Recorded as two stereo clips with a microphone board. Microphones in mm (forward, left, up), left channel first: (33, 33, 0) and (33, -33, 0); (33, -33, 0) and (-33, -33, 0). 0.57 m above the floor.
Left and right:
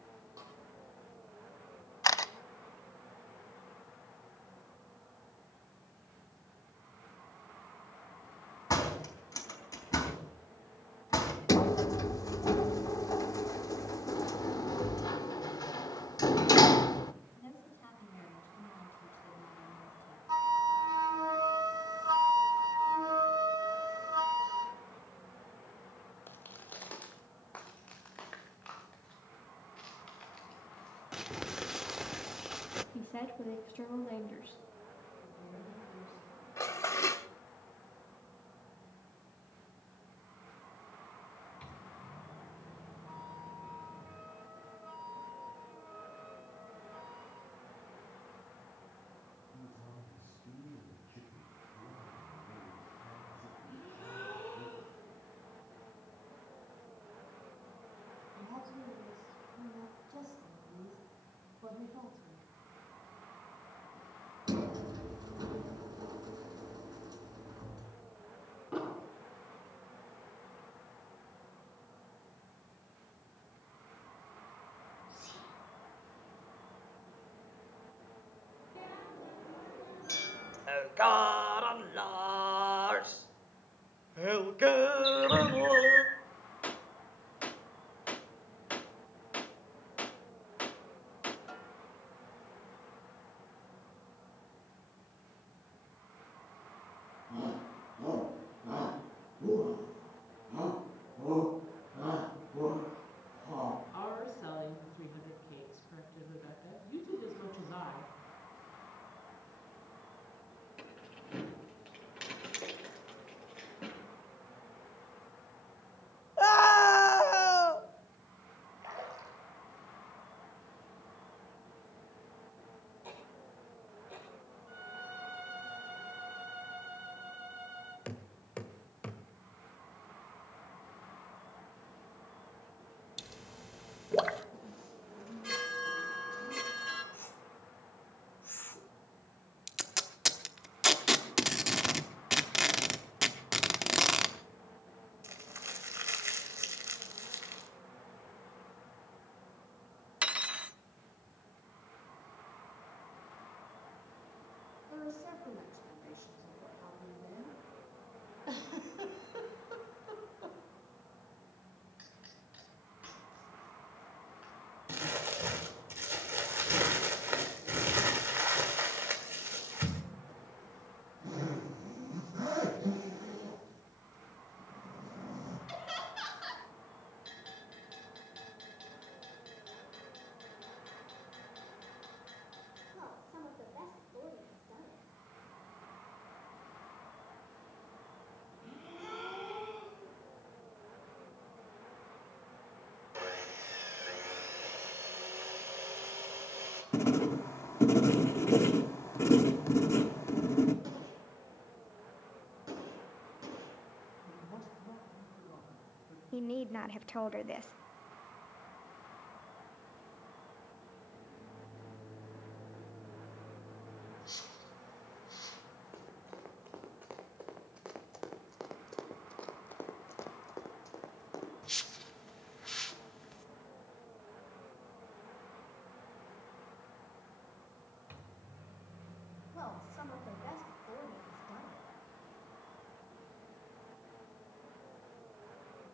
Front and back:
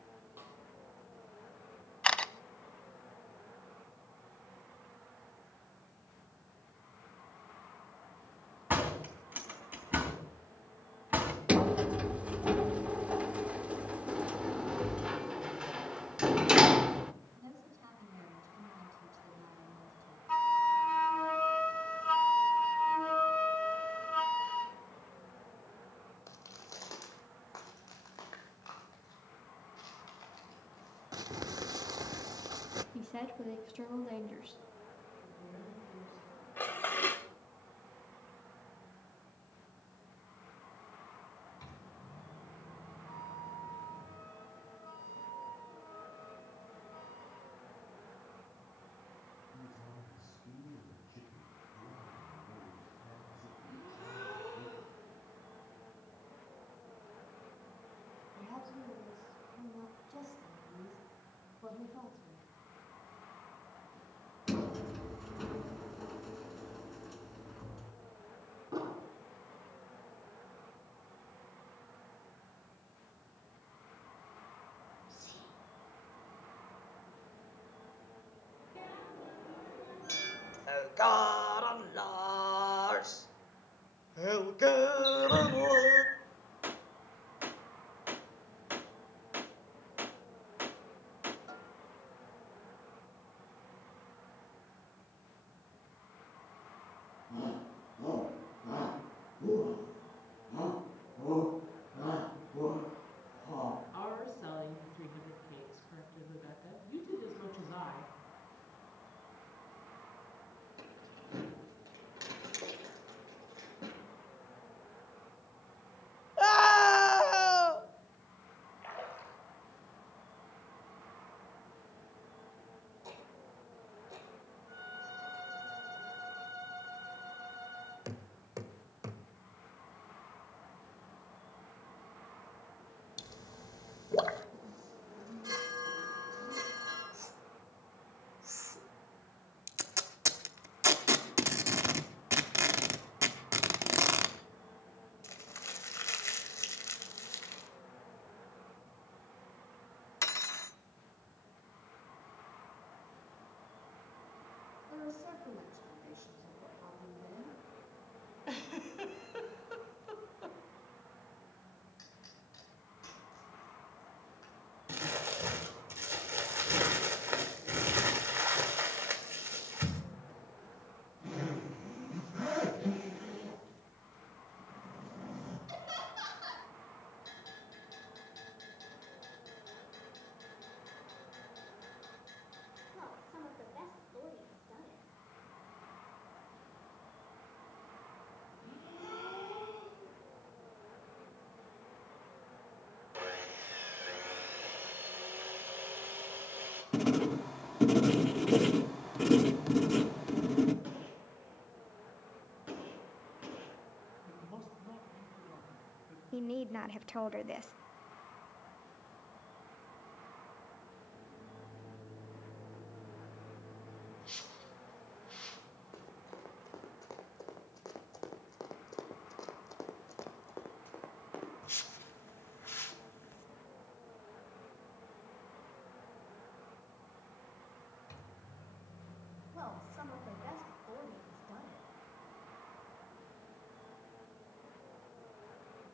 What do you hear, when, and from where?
0.4 s a snare drum: 125° right, 4 m
2.0 s a camera shutter: 70° left, 0.6 m
8.7 s a door slam: 120° left, 3.5 m
11.5 s a sliding door: 115° left, 0.7 m
14.1 s a sliding door: 105° left, 0.7 m
17.4 s a woman speaking: 150° left, 4.5 m
20.3 s a flute: 70° right, 1.5 m
26.3 s footsteps: 35° left, 1.2 m; by 31.0 s 15° left, 6 m
31.1 s crumpling: 170° right, 0.6 m
32.9 s a woman speaking: 110° left, 1.2 m
35.2 s a woman speaking: 50° left, 8.5 m
36.6 s dishes clattering: 55° left, 0.8 m
41.6 s a microwave: 20° left, 5 m
43.1 s a flute: 15° right, 6.5 m
49.5 s a man speaking: 30° left, 9 m
53.7 s a gasp: 30° left, 5.5 m
58.4 s a woman speaking: 90° right, 5.5 m
64.5 s a sliding door: 90° right, 2.5 m
68.7 s an explosion: 165° right, 7.5 m
75.1 s whispering: 20° right, 3.5 m
78.8 s a bell: 45° left, 6.5 m
80.7 s singing: 25° right, 1.0 m
85.0 s a bird: straight behind, 5.5 m
86.6 s a gunshot: 145° left, 0.9 m
91.5 s a snare drum: 175° left, 2.5 m
97.3 s a shout: 25° right, 5 m
103.9 s a woman speaking: 40° left, 7.5 m
110.8 s keys jangling: 170° right, 6.5 m
116.4 s a scream: 70° left, 0.8 m
118.8 s a splash: 55° right, 4.5 m
123.0 s ticking: 150° right, 5.5 m
124.7 s a violin: 150° right, 7.5 m
128.1 s knocking: 160° left, 1.4 m
133.2 s a pop: 5° right, 1.2 m
134.5 s a chime: 170° right, 6.5 m
137.1 s a whoosh: 145° left, 1.0 m
139.7 s tape being pulled: 170° right, 1.1 m
145.2 s crumpling: 40° right, 2.0 m
150.2 s cutlery clinking: 20° right, 0.6 m
154.9 s a woman speaking: 135° right, 4.5 m
158.5 s a giggle: 95° right, 1.6 m
162.0 s a pop: 20° right, 7 m
164.9 s crumpling: 135° right, 2.5 m
170.3 s a zipper: 100° right, 9 m
175.7 s laughter: 170° right, 8 m
177.2 s a bell: 15° right, 7 m
182.9 s a woman speaking: 100° right, 2.5 m
188.6 s a gasp: straight ahead, 4 m
193.1 s sawing: 130° right, 2 m
196.9 s writing: 90° left, 1.3 m
200.8 s a gunshot: 110° right, 8 m
204.3 s a man speaking: 105° left, 3.5 m
206.3 s a woman speaking: 125° left, 0.6 m
211.1 s a microwave: 20° left, 7.5 m
214.2 s a whoosh: 70° left, 4.5 m
215.9 s running footsteps: 35° right, 3.5 m; by 221.5 s 70° left, 2.5 m
221.6 s a whoosh: 10° left, 1.5 m
228.1 s a microwave: 35° right, 2 m
229.5 s a woman speaking: 140° left, 3 m